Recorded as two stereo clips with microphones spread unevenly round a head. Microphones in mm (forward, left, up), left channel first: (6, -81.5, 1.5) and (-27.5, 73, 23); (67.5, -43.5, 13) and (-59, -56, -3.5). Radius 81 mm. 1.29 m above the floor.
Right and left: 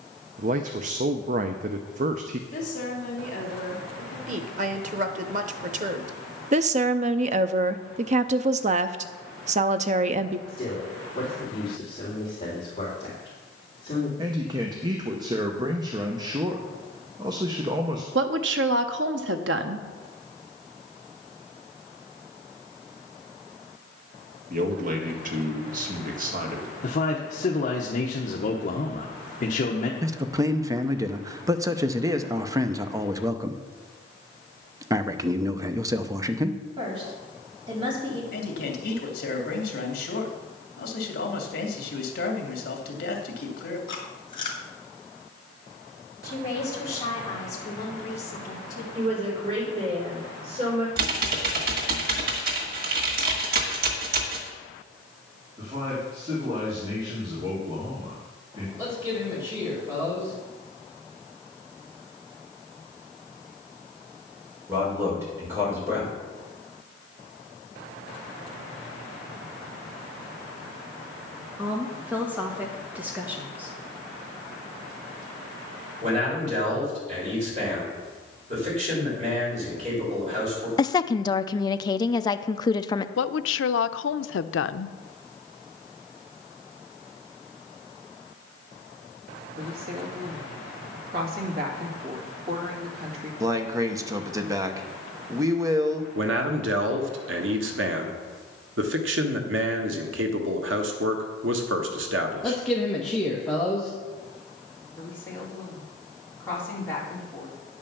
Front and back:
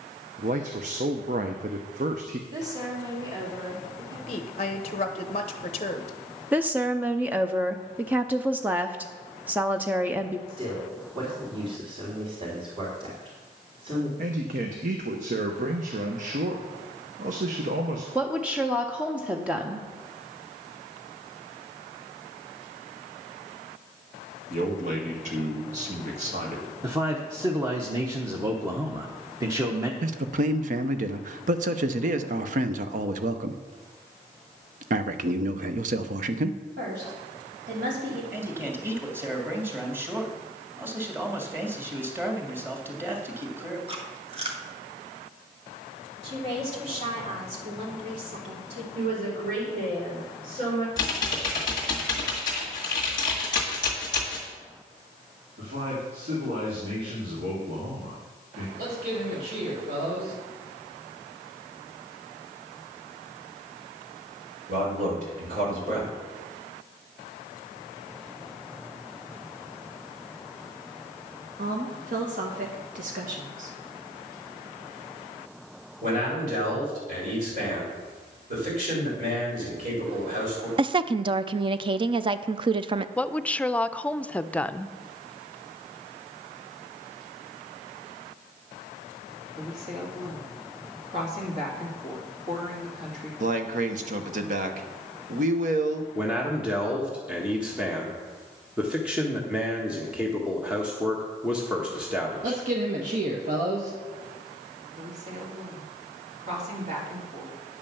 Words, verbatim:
The lights were so bright that at first he... This ceremony over, Speak, I interrupted, much perturbed. This ceremony over, the captive was left, solitary and... Be Still, what is the use of so many studies worked out? So... And he can't eat what Sarah brings her, I'm sure. Also should almost... What would Sherlock Holmes have done? The old lady, too, seemed excited. The five civilized nations of Oklahoma can show men... It's a plain family dinner, but such as it is, our friends are always welcome. I reckon you know that yourself, Washington. First, it must be... And he can't eat what Sarah brings her, I'm sure. Also, should almost fancy she was starving herself to death to keep clear of... She raised her shy eyes for one brief second to... He was a great man. So much... The five civilized nations of Oklahoma. Let's give him a cheer, fellows. Rod looked and caught his breath. Calm, philosophic discussions. When Adam delved and Eve span, the fiction that man is incapable of housework... A second door communicating as I concluded from it. What would Sherlock Holmes have done? We sailed alone, crossing back and forth, bordering the country. Blind cranes trumpeted back. We will... When Adam delved and Eve span, the fiction that man is incapable of housework was first established. Let's give him a cheer, fellows. We sailed alone, crossing back and forth,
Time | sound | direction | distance
0.4 | a man speaking | 145° left | 0.6 m
2.5 | a woman speaking | 115° right | 2 m
4.3 | a woman speaking | 60° left | 0.8 m
6.5 | a woman speaking | 125° left | 0.5 m
10.5 | a man speaking | 140° right | 3.5 m
14.2 | a man speaking | 170° left | 0.9 m
18.1 | a woman speaking | 105° left | 0.9 m
24.5 | a man speaking | 140° left | 1.8 m
26.8 | a man speaking | 115° right | 1.1 m
30.0 | a man speaking | 175° left | 0.7 m
36.8 | a woman speaking | 160° left | 3.5 m
38.3 | a man speaking | 100° right | 2.5 m
43.9 | chewing | 135° right | 2.5 m
46.2 | a woman speaking | 145° right | 3 m
48.9 | a woman speaking | 155° left | 4.5 m
51.0 | typing on a keyboard | 70° left | 1.7 m
55.6 | a man speaking | 170° left | 3.5 m
58.8 | a man speaking | 175° left | 5 m
64.7 | a man speaking | 175° left | 6 m
71.6 | a woman speaking | 175° right | 1.5 m
76.0 | a man speaking | 150° left | 5 m
80.8 | a woman speaking | 135° right | 0.5 m
83.2 | a woman speaking | 75° right | 0.5 m
89.6 | a woman speaking | 130° left | 2.5 m
93.4 | a man speaking | 175° left | 1.0 m
96.2 | a man speaking | 100° left | 1.2 m
102.4 | a man speaking | 165° right | 1.5 m
105.0 | a woman speaking | 155° right | 4 m